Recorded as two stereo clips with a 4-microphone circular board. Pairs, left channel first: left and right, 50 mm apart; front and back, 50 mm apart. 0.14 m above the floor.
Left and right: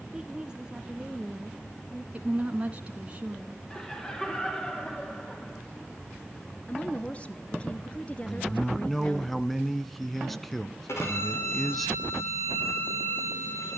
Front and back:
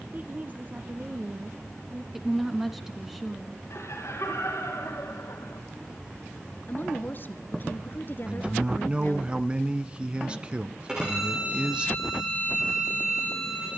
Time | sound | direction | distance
0.1 | a woman speaking | 155° right | 1.6 m
2.1 | a woman speaking | 105° right | 1.5 m
3.7 | laughter | 15° left | 4.5 m
6.7 | a woman speaking | 30° left | 1.8 m
8.3 | a man speaking | 170° left | 1.1 m
10.9 | a violin | 105° left | 8.5 m